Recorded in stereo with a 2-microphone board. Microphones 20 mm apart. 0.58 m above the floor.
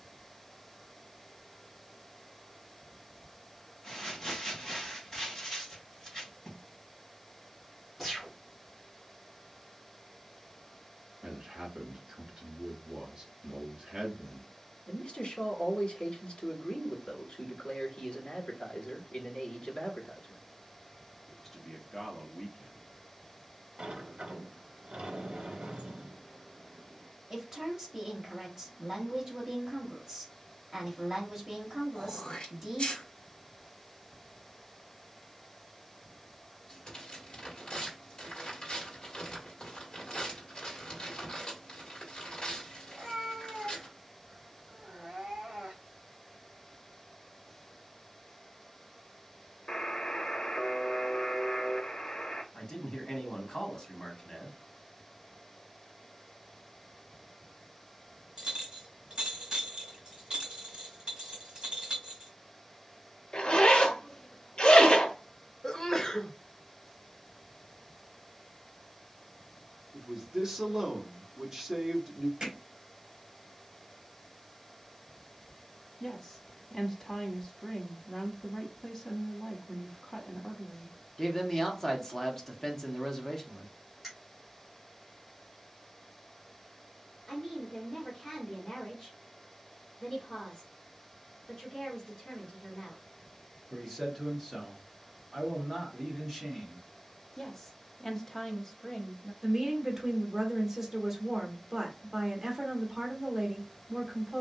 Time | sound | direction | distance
3.8 | crumpling | 15° left (ahead or behind) | 2 m
8.0 | a gunshot | centre (ahead or behind) | 1.4 m
11.2 | a man speaking | 50° right (ahead or behind) | 2 m
14.9 | a man speaking | 60° left (ahead or behind) | 1.4 m
21.3 | a man speaking | 5° left (ahead or behind) | 0.7 m
23.8 | a sliding door | 75° right (ahead or behind) | 0.7 m
27.3 | a woman speaking | 30° right (ahead or behind) | 1.3 m
31.9 | throat clearing | 50° left (ahead or behind) | 1.1 m
36.7 | tearing paper | 45° left (ahead or behind) | 1.5 m
42.9 | a cat meowing | 55° right (ahead or behind) | 1.4 m
49.7 | a buzzer | 50° left (ahead or behind) | 0.5 m
52.5 | a man speaking | 35° left (ahead or behind) | 1.2 m
58.4 | a clink | 35° right (ahead or behind) | 2 m
63.3 | a zipper | 65° left (ahead or behind) | 0.8 m
65.6 | a sneeze | 30° left (ahead or behind) | 0.7 m
69.9 | a man speaking | 25° right (ahead or behind) | 1.1 m
72.4 | hammering | 45° right (ahead or behind) | 2.5 m
76.0 | a woman speaking | 15° left (ahead or behind) | 0.8 m
81.2 | a man speaking | 20° left (ahead or behind) | 1.0 m
84.0 | a finger snap | 5° right (ahead or behind) | 2 m
87.3 | a woman speaking | 25° left (ahead or behind) | 1.7 m
93.7 | a man speaking | 15° right (ahead or behind) | 1.4 m
97.4 | a woman speaking | 20° left (ahead or behind) | 0.9 m
99.4 | a woman speaking | 10° right (ahead or behind) | 1.0 m